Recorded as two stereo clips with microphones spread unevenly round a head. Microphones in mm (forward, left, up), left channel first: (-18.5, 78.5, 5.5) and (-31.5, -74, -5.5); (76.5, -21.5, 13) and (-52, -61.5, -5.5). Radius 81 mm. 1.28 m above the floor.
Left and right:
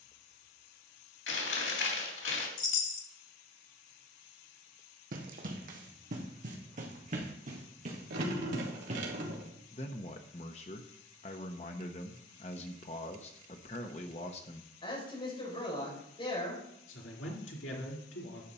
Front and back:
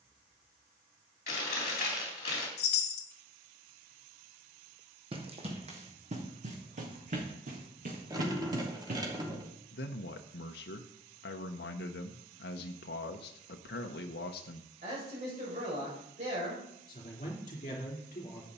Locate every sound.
1.3 s chewing: 70° left, 3 m
2.6 s a chime: 40° left, 1.5 m
5.1 s running footsteps: 115° right, 2.5 m; by 9.0 s 140° right, 5 m
8.1 s dripping: 100° right, 3 m
9.7 s a man speaking: 30° left, 0.8 m
14.8 s a man speaking: 145° left, 7 m
16.9 s a man speaking: 70° left, 3.5 m